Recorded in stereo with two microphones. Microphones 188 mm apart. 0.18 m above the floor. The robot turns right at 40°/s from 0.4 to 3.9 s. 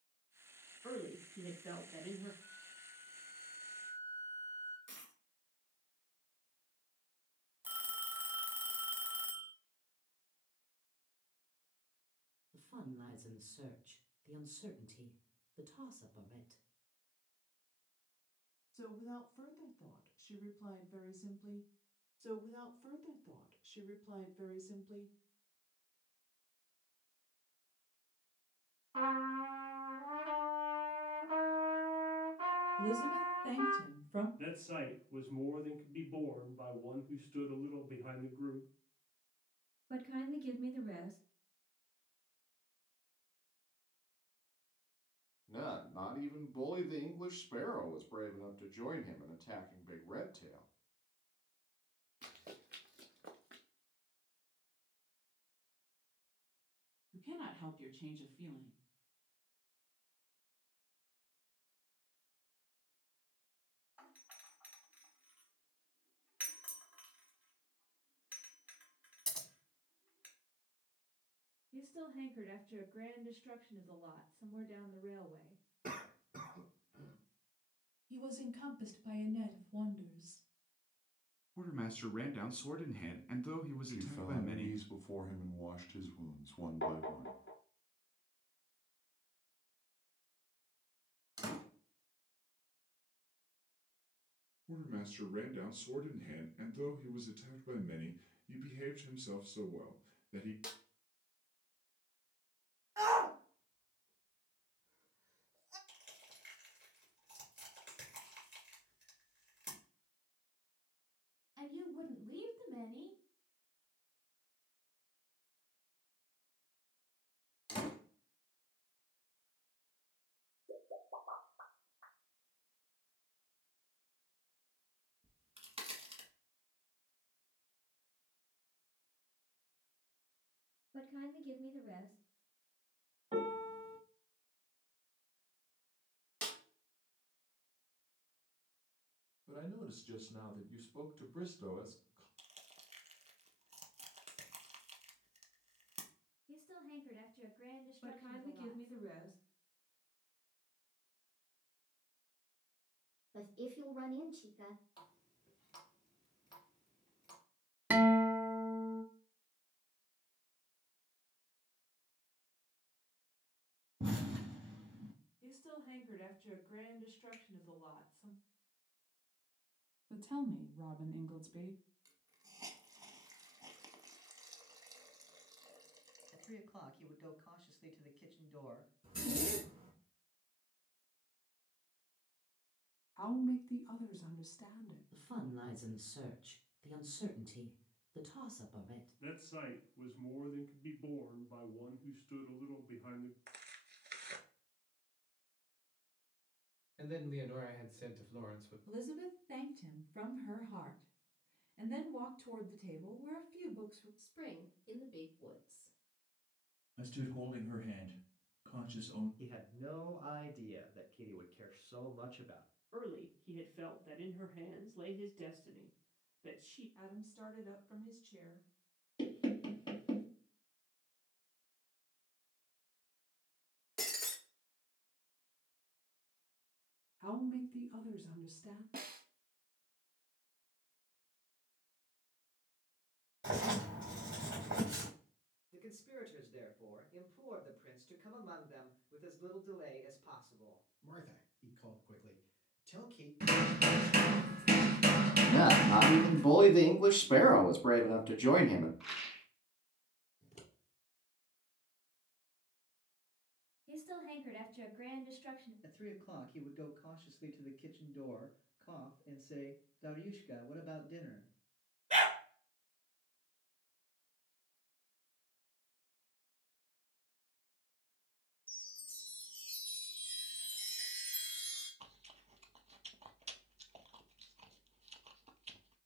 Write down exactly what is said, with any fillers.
early he had felt that in her the fun lies in the search, the uncertainty, the toss-up of it. So without further thought, she replied very simply, So without further thought, she replied very simply, Elizabeth thanked him from... That sight was more than could be borne by one who stood a little behind the group. But kindly give me the rest. None, not even Bully the English Sparrow was brave enough to join him in attacking Big Redtail. You cannot help your change of feeling. He still hankered after a grand destruction of the lot somewhere down the railway. He was encompassed by a net of wonders. Quartermaster ran down sword in hand, and though he was attacked by many... He fell on his knees before him and washed his wounds one by one. Quartermaster ran down sword in hand, and though he was attacked by many, he behaved himself so well that he... And you wouldn't leave the many. But kindly give me the rest. But I noticed just now that you spoke to Bristow as... He still hankered after a grand destruction. But kindly give me the rose. But if you'll run in, Chica... He still hankered after a grand destruction of the lot. Some... But tell me, Robin Ingoldsby. At three o'clock, he would go cautiously to the kitchen door. How make the others understand it? The fun lies in the search, the uncertainty, the toss-up of it. That sight was more than could be borne by one who stood a little behind the... And then Leonora had said to Florence with... Elizabeth thanked him from her heart, and then walked toward the table where a few books were... Spring in the Big Woods. I stood holding her hand, conscious only... He had no idea that Kitty would care so much about it. Early he had felt that in her hands lay his destiny, that she... Adam started up from his chair. How make the others understand? The conspirators, therefore, implored the prince to come among them with as little delay as possible. Martha, he called quickly, tell Kate... Yeah, not even Bully the English Sparrow was brave enough to join him. He still hankered after a grand destruction. At three o'clock, he would go cautiously to the kitchen door, cough, and say, Daryushka, what about dinner?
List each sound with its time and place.
0.8 s a man speaking: 175° left, 1.9 m; by 2.3 s 125° right, 1.9 m
2.4 s a flute: 170° left, 2.5 m; by 4.8 s 130° right, 2.5 m
4.9 s a dropped coin: 75° right (ahead or behind), 1.4 m
7.6 s a phone ringing: 10° right (ahead or behind), 0.7 m
12.5 s a woman speaking: 40° right (ahead or behind), 1.8 m
18.7 s a woman speaking: 15° left (ahead or behind), 1.5 m
22.2 s a woman speaking: 35° right (ahead or behind), 1.8 m
28.9 s a trumpet: 30° right (ahead or behind), 2 m
32.8 s a woman speaking: 45° right (ahead or behind), 2 m
34.4 s a man speaking: 40° right (ahead or behind), 2 m
39.9 s a woman speaking: 50° right (ahead or behind), 2 m
45.5 s a man speaking: 20° left (ahead or behind), 1.3 m
52.2 s running footsteps: 40° right (ahead or behind), 1.6 m; by 53.6 s 75° right (ahead or behind), 1.1 m
57.1 s a woman speaking: 30° right (ahead or behind), 1.2 m
64.0 s a doorbell: 5° right (ahead or behind), 1.5 m
69.3 s scissors: 5° left (ahead or behind), 1.2 m
71.7 s a woman speaking: 50° right (ahead or behind), 2.5 m
75.8 s a cough: 45° right (ahead or behind), 2 m
78.1 s a woman speaking: 40° right (ahead or behind), 2.5 m
81.6 s a man speaking: 5° left (ahead or behind), 1.2 m
83.9 s a man speaking: 15° left (ahead or behind), 1.0 m
86.8 s tapping: 80° left, 0.7 m
91.4 s a door slam: 20° right (ahead or behind), 1.9 m
94.7 s a man speaking: 45° right (ahead or behind), 3 m
100.6 s a snare drum: 5° right (ahead or behind), 1.1 m
103.0 s a shout: 15° right (ahead or behind), 1.3 m
105.9 s crushing: 65° right (ahead or behind), 3 m
111.6 s a woman speaking: 20° right (ahead or behind), 2 m
117.7 s a door slam: 25° left (ahead or behind), 2 m
120.7 s a pop: 75° right (ahead or behind), 3 m
125.2 s a crack: 30° right (ahead or behind), 1.4 m
130.9 s a woman speaking: 45° right (ahead or behind), 3 m
133.3 s a piano: 30° right (ahead or behind), 1.6 m
136.4 s a snare drum: 10° left (ahead or behind), 2 m
139.5 s a man speaking: 30° right (ahead or behind), 1.6 m
142.4 s crushing: 35° right (ahead or behind), 0.8 m
146.5 s a woman speaking: 50° right (ahead or behind), 2 m
148.0 s a woman speaking: 25° left (ahead or behind), 2.5 m
153.3 s a woman speaking: 65° right (ahead or behind), 3 m
155.0 s a running tap: 20° left (ahead or behind), 2.0 m
157.9 s a guitar: 10° right (ahead or behind), 0.7 m
164.0 s an explosion: 75° right (ahead or behind), 2.5 m
165.4 s a woman speaking: 30° left (ahead or behind), 1.9 m
167.3 s a finger snap: 55° right (ahead or behind), 2 m
170.1 s a woman speaking: 25° right (ahead or behind), 1.2 m
172.1 s a hiss: 20° right (ahead or behind), 0.8 m
176.3 s a man speaking: 5° right (ahead or behind), 1.5 m
179.0 s a zipper: 35° right (ahead or behind), 2.5 m
183.2 s a woman speaking: 20° left (ahead or behind), 1.1 m
185.1 s a woman speaking: 30° right (ahead or behind), 1.2 m
189.2 s a man speaking: 25° left (ahead or behind), 1.8 m
193.5 s tearing paper: 60° right (ahead or behind), 0.6 m
197.0 s a man speaking: 60° right (ahead or behind), 2.5 m
198.9 s a woman speaking: 45° right (ahead or behind), 2.5 m
204.2 s a woman speaking: 20° left (ahead or behind), 2.5 m
207.0 s a man speaking: 45° right (ahead or behind), 2.5 m
209.4 s a man speaking: 35° right (ahead or behind), 2 m
212.9 s a man speaking: 35° right (ahead or behind), 1.5 m
216.9 s a woman speaking: 5° left (ahead or behind), 1.5 m
219.2 s knocking: 25° left (ahead or behind), 1.3 m
224.0 s breaking glass: centre (ahead or behind), 1.1 m
227.2 s a woman speaking: 40° right (ahead or behind), 2.5 m
228.9 s a snare drum: 45° right (ahead or behind), 0.5 m
233.4 s writing: 80° right, 3.5 m
235.7 s a man speaking: 35° right (ahead or behind), 1.9 m
241.0 s a man speaking: 30° left (ahead or behind), 2 m
243.4 s hammering: 50° right (ahead or behind), 1.3 m
245.5 s a man speaking: 25° left (ahead or behind), 1.2 m
249.0 s a rattle: centre (ahead or behind), 1.3 m
250.4 s scissors: 35° left (ahead or behind), 1.9 m
253.9 s a woman speaking: 50° right (ahead or behind), 3 m
255.8 s a man speaking: 30° left (ahead or behind), 1.8 m
262.1 s a dog barking: 35° right (ahead or behind), 1.1 m
268.7 s a chime: 10° left (ahead or behind), 1.2 m
272.0 s chewing: 35° right (ahead or behind), 0.5 m